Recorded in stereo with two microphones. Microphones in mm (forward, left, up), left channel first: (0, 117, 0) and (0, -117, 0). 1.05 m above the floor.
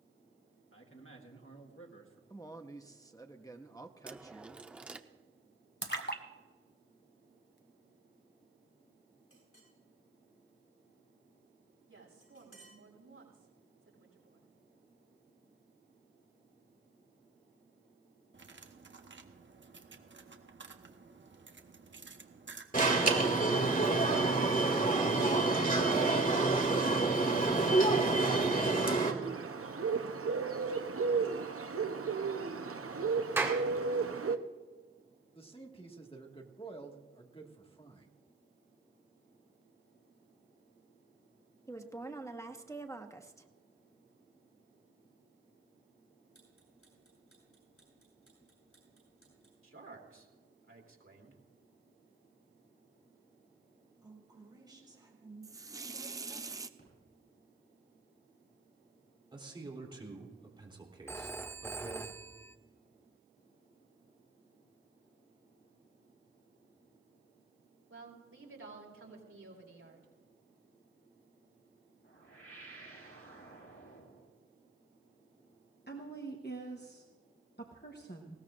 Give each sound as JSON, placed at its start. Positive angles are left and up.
{"t": 0.7, "sound": "a man speaking", "side_deg": 65, "distance_m": 1.5}
{"t": 2.3, "sound": "a man speaking", "side_deg": 15, "distance_m": 0.8}
{"t": 4.1, "sound": "a dropped coin", "side_deg": -5, "distance_m": 0.7}
{"t": 5.8, "sound": "a splash", "side_deg": 50, "distance_m": 1.3}
{"t": 9.3, "sound": "a clink", "side_deg": 80, "distance_m": 4.5}
{"t": 11.9, "sound": "a woman speaking", "side_deg": -85, "distance_m": 5.5}
{"t": 18.3, "sound": "cutlery clinking", "side_deg": -55, "distance_m": 1.1}
{"t": 22.7, "sound": "an alarm", "side_deg": 40, "distance_m": 2.0}
{"t": 29.2, "sound": "a bird", "side_deg": -85, "distance_m": 0.9}
{"t": 33.4, "sound": "a clap", "side_deg": -10, "distance_m": 2.0}
{"t": 35.4, "sound": "a man speaking", "side_deg": 25, "distance_m": 1.8}
{"t": 41.7, "sound": "a woman speaking", "side_deg": 15, "distance_m": 1.1}
{"t": 46.4, "sound": "ticking", "side_deg": 85, "distance_m": 8.0}
{"t": 49.6, "sound": "a man speaking", "side_deg": -65, "distance_m": 2.5}
{"t": 54.0, "sound": "a woman speaking", "side_deg": -20, "distance_m": 5.0}
{"t": 55.4, "sound": "a running tap", "side_deg": -15, "distance_m": 0.6}
{"t": 56.8, "sound": "a splash", "side_deg": 50, "distance_m": 8.0}
{"t": 59.3, "sound": "a man speaking", "side_deg": -20, "distance_m": 3.5}
{"t": 61.1, "sound": "a phone ringing", "side_deg": 10, "distance_m": 0.6}
{"t": 67.9, "sound": "a woman speaking", "side_deg": -85, "distance_m": 4.5}
{"t": 72.0, "sound": "a whoosh", "side_deg": 75, "distance_m": 3.5}
{"t": 75.9, "sound": "a woman speaking", "side_deg": 50, "distance_m": 1.0}